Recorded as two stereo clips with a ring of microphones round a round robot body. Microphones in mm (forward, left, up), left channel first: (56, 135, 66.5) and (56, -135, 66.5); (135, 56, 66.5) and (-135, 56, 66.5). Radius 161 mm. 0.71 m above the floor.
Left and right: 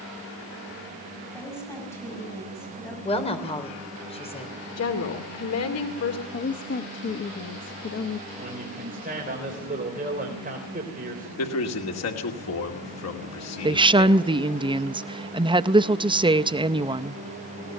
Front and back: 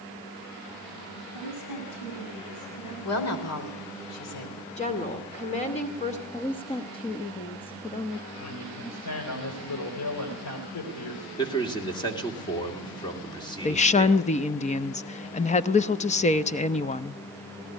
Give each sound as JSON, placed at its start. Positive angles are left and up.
{"t": 1.3, "sound": "a woman speaking", "azimuth_deg": 10, "distance_m": 6.5}
{"t": 3.0, "sound": "a woman speaking", "azimuth_deg": 20, "distance_m": 3.5}
{"t": 4.8, "sound": "a woman speaking", "azimuth_deg": 65, "distance_m": 2.5}
{"t": 6.3, "sound": "a woman speaking", "azimuth_deg": 65, "distance_m": 1.2}
{"t": 8.4, "sound": "a man speaking", "azimuth_deg": -30, "distance_m": 3.5}
{"t": 11.4, "sound": "a man speaking", "azimuth_deg": 75, "distance_m": 2.5}
{"t": 13.6, "sound": "a woman speaking", "azimuth_deg": -35, "distance_m": 0.6}